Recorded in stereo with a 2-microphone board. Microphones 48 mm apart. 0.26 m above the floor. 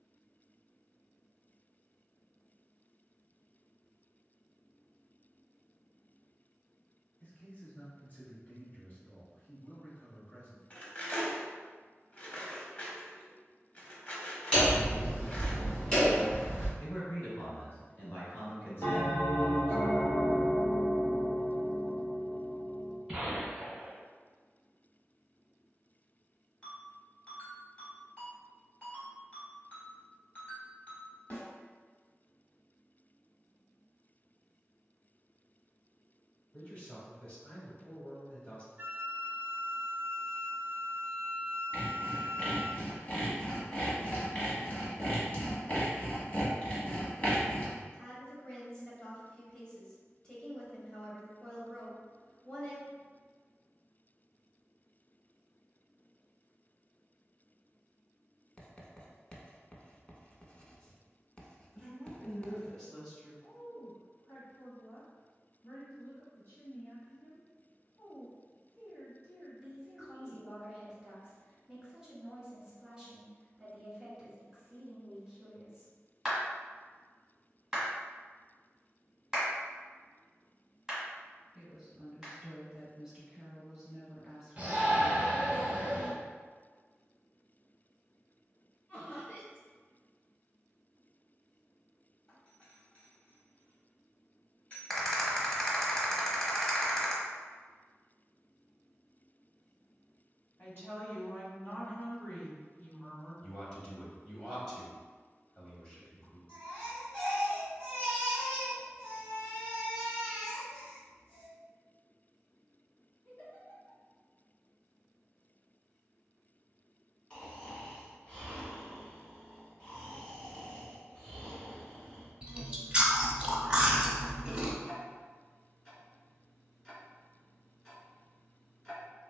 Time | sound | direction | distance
7.2 | a man speaking | 35° left (ahead or behind) | 1.6 m
10.7 | cutlery clinking | 30° left (ahead or behind) | 0.7 m
14.5 | hammering | 20° left (ahead or behind) | 2.0 m
16.8 | a man speaking | 45° left (ahead or behind) | 2.0 m
18.8 | a bell | 45° left (ahead or behind) | 1.5 m
23.1 | a gunshot | 5° left (ahead or behind) | 1.7 m
26.6 | a ringtone | 30° left (ahead or behind) | 1.5 m
31.3 | a snare drum | 45° left (ahead or behind) | 1.2 m
36.5 | a man speaking | 30° left (ahead or behind) | 1.7 m
38.8 | a flute | 40° right (ahead or behind) | 0.6 m
41.7 | sawing | 35° left (ahead or behind) | 1.1 m
47.9 | a woman speaking | 20° left (ahead or behind) | 0.9 m
58.6 | writing | 25° left (ahead or behind) | 0.6 m
61.8 | a woman speaking | 10° left (ahead or behind) | 1.3 m
63.4 | a woman speaking | 45° left (ahead or behind) | 1.8 m
69.6 | a woman speaking | 10° right (ahead or behind) | 1.6 m
76.2 | a clap | 5° right (ahead or behind) | 1.4 m
81.5 | a woman speaking | 5° right (ahead or behind) | 1.7 m
84.6 | a shout | 30° right (ahead or behind) | 1.2 m
88.9 | laughter | 35° left (ahead or behind) | 1.9 m
92.3 | a doorbell | 25° left (ahead or behind) | 1.9 m
94.9 | a rattle | 10° left (ahead or behind) | 0.8 m
100.6 | a woman speaking | 45° left (ahead or behind) | 1.6 m
103.4 | a man speaking | 15° left (ahead or behind) | 1.1 m
106.5 | a baby crying | 30° left (ahead or behind) | 1.7 m
113.2 | a giggle | 40° left (ahead or behind) | 1.8 m
117.3 | snoring | 25° left (ahead or behind) | 1.0 m
122.4 | chewing | 25° right (ahead or behind) | 0.6 m
124.8 | ticking | 20° left (ahead or behind) | 1.3 m